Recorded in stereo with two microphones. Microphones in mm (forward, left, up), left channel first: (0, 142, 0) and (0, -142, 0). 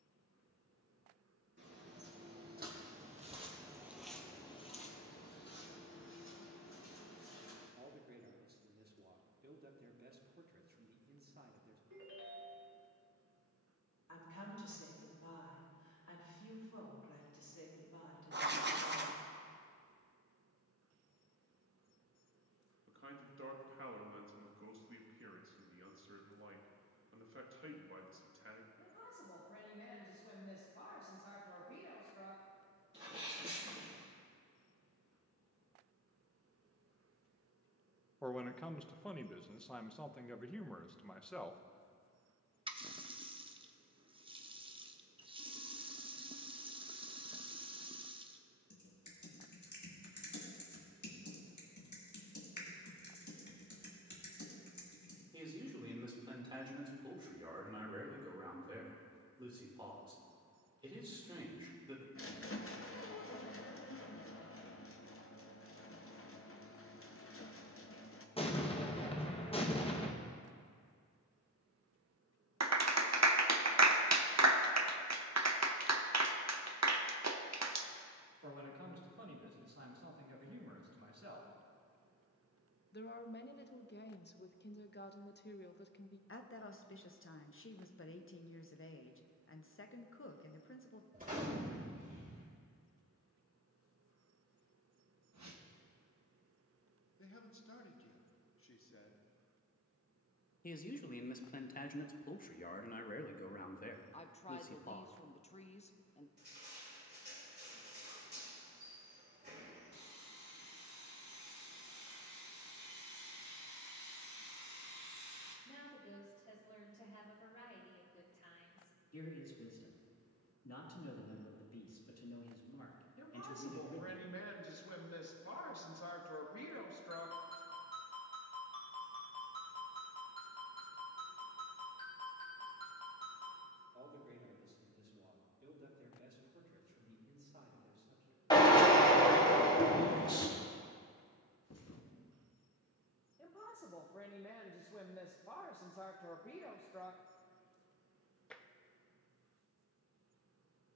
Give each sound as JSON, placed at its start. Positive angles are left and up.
{"t": 1.6, "sound": "footsteps", "side_deg": -40, "distance_m": 2.5}
{"t": 7.8, "sound": "a man speaking", "side_deg": -35, "distance_m": 1.1}
{"t": 11.9, "sound": "a ringtone", "side_deg": -80, "distance_m": 2.5}
{"t": 14.1, "sound": "a woman speaking", "side_deg": 80, "distance_m": 3.0}
{"t": 18.3, "sound": "writing", "side_deg": -35, "distance_m": 0.7}
{"t": 22.9, "sound": "a man speaking", "side_deg": -45, "distance_m": 1.3}
{"t": 28.8, "sound": "a woman speaking", "side_deg": 35, "distance_m": 1.7}
{"t": 32.9, "sound": "a sneeze", "side_deg": -40, "distance_m": 2.0}
{"t": 38.2, "sound": "a man speaking", "side_deg": 5, "distance_m": 0.5}
{"t": 42.7, "sound": "a running tap", "side_deg": -20, "distance_m": 0.5}
{"t": 48.7, "sound": "typing on a keyboard", "side_deg": 85, "distance_m": 1.7}
{"t": 55.3, "sound": "a man speaking", "side_deg": -15, "distance_m": 2.0}
{"t": 62.1, "sound": "a squeak", "side_deg": 50, "distance_m": 0.7}
{"t": 68.4, "sound": "an explosion", "side_deg": 20, "distance_m": 0.9}
{"t": 72.6, "sound": "a clap", "side_deg": -65, "distance_m": 0.7}
{"t": 78.4, "sound": "a man speaking", "side_deg": -60, "distance_m": 1.9}
{"t": 82.9, "sound": "a woman speaking", "side_deg": 35, "distance_m": 0.6}
{"t": 86.3, "sound": "a woman speaking", "side_deg": 45, "distance_m": 0.7}
{"t": 91.1, "sound": "a gunshot", "side_deg": -30, "distance_m": 1.9}
{"t": 95.3, "sound": "a whoosh", "side_deg": -70, "distance_m": 0.9}
{"t": 97.2, "sound": "a man speaking", "side_deg": 50, "distance_m": 0.9}
{"t": 100.6, "sound": "a man speaking", "side_deg": 30, "distance_m": 0.7}
{"t": 104.1, "sound": "a woman speaking", "side_deg": 25, "distance_m": 0.5}
{"t": 106.4, "sound": "crushing", "side_deg": -35, "distance_m": 2.5}
{"t": 109.9, "sound": "sawing", "side_deg": -85, "distance_m": 1.8}
{"t": 115.7, "sound": "a woman speaking", "side_deg": 25, "distance_m": 2.0}
{"t": 119.1, "sound": "a man speaking", "side_deg": 60, "distance_m": 1.8}
{"t": 123.2, "sound": "a woman speaking", "side_deg": 60, "distance_m": 1.3}
{"t": 127.1, "sound": "a ringtone", "side_deg": 20, "distance_m": 3.0}
{"t": 133.9, "sound": "a man speaking", "side_deg": -35, "distance_m": 2.5}
{"t": 138.5, "sound": "a drill", "side_deg": 15, "distance_m": 3.0}
{"t": 141.6, "sound": "a thud", "side_deg": 60, "distance_m": 0.9}
{"t": 143.4, "sound": "a woman speaking", "side_deg": 5, "distance_m": 0.6}
{"t": 148.5, "sound": "tapping", "side_deg": 5, "distance_m": 0.5}